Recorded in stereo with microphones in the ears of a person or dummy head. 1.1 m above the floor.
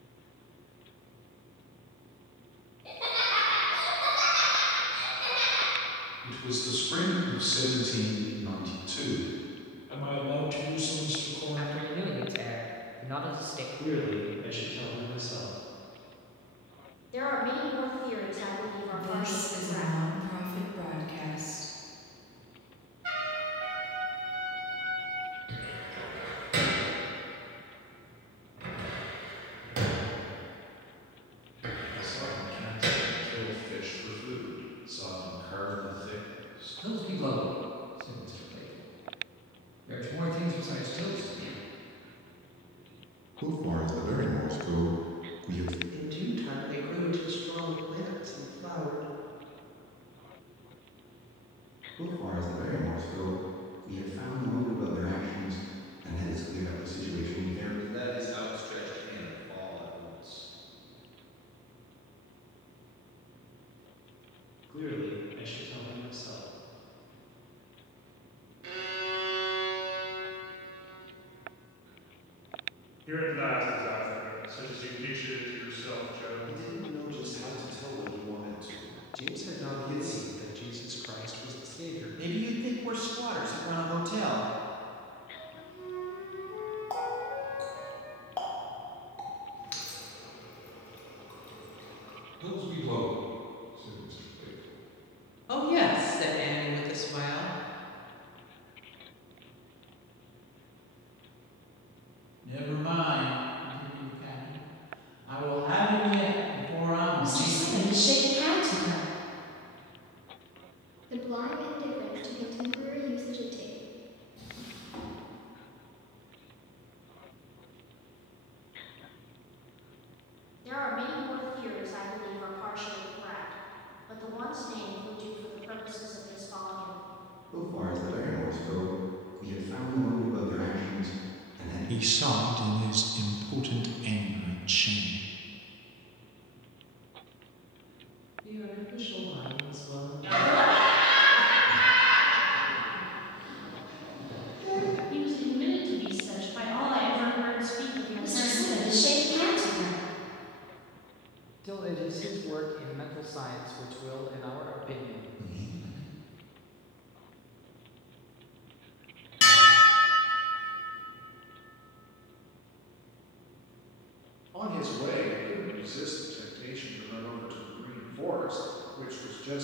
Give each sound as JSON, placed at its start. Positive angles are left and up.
{"t": 2.9, "sound": "laughter", "side_deg": -5, "distance_m": 1.0}
{"t": 6.2, "sound": "a man speaking", "side_deg": -10, "distance_m": 1.9}
{"t": 9.9, "sound": "a man speaking", "side_deg": 45, "distance_m": 1.4}
{"t": 11.6, "sound": "a man speaking", "side_deg": -5, "distance_m": 0.5}
{"t": 13.8, "sound": "a man speaking", "side_deg": -10, "distance_m": 1.5}
{"t": 17.1, "sound": "a woman speaking", "side_deg": 45, "distance_m": 0.6}
{"t": 18.9, "sound": "a woman speaking", "side_deg": 0, "distance_m": 1.6}
{"t": 23.0, "sound": "a trumpet", "side_deg": -50, "distance_m": 0.9}
{"t": 25.5, "sound": "a cupboard door", "side_deg": -50, "distance_m": 0.6}
{"t": 31.9, "sound": "a man speaking", "side_deg": -20, "distance_m": 1.5}
{"t": 36.8, "sound": "a man speaking", "side_deg": -75, "distance_m": 1.4}
{"t": 43.4, "sound": "a man speaking", "side_deg": -45, "distance_m": 0.6}
{"t": 45.9, "sound": "a woman speaking", "side_deg": -55, "distance_m": 1.2}
{"t": 52.0, "sound": "a man speaking", "side_deg": -10, "distance_m": 1.6}
{"t": 57.8, "sound": "a man speaking", "side_deg": -25, "distance_m": 1.4}
{"t": 64.7, "sound": "a man speaking", "side_deg": 5, "distance_m": 1.7}
{"t": 68.6, "sound": "a violin", "side_deg": -80, "distance_m": 0.6}
{"t": 73.1, "sound": "a man speaking", "side_deg": -15, "distance_m": 1.6}
{"t": 76.5, "sound": "a man speaking", "side_deg": -10, "distance_m": 0.8}
{"t": 79.2, "sound": "a man speaking", "side_deg": 5, "distance_m": 0.8}
{"t": 82.2, "sound": "a man speaking", "side_deg": -45, "distance_m": 0.6}
{"t": 85.3, "sound": "a flute", "side_deg": 35, "distance_m": 1.0}
{"t": 86.9, "sound": "a running tap", "side_deg": 10, "distance_m": 0.6}
{"t": 92.4, "sound": "a man speaking", "side_deg": -70, "distance_m": 1.1}
{"t": 95.5, "sound": "a woman speaking", "side_deg": 55, "distance_m": 0.8}
{"t": 102.4, "sound": "a woman speaking", "side_deg": -80, "distance_m": 1.5}
{"t": 107.2, "sound": "a woman speaking", "side_deg": 0, "distance_m": 1.3}
{"t": 111.1, "sound": "a woman speaking", "side_deg": -35, "distance_m": 0.9}
{"t": 114.4, "sound": "a drawer", "side_deg": 0, "distance_m": 1.5}
{"t": 120.7, "sound": "a woman speaking", "side_deg": 0, "distance_m": 1.7}
{"t": 127.5, "sound": "a man speaking", "side_deg": -20, "distance_m": 2.0}
{"t": 131.9, "sound": "a man speaking", "side_deg": -35, "distance_m": 0.5}
{"t": 138.4, "sound": "a woman speaking", "side_deg": 50, "distance_m": 1.5}
{"t": 140.2, "sound": "laughter", "side_deg": -25, "distance_m": 0.8}
{"t": 145.1, "sound": "a woman speaking", "side_deg": 5, "distance_m": 1.8}
{"t": 148.2, "sound": "a woman speaking", "side_deg": 10, "distance_m": 0.8}
{"t": 151.6, "sound": "a man speaking", "side_deg": 0, "distance_m": 0.5}
{"t": 155.4, "sound": "breathing", "side_deg": -10, "distance_m": 0.7}
{"t": 159.4, "sound": "dishes clattering", "side_deg": 70, "distance_m": 1.1}
{"t": 164.5, "sound": "a man speaking", "side_deg": -30, "distance_m": 0.8}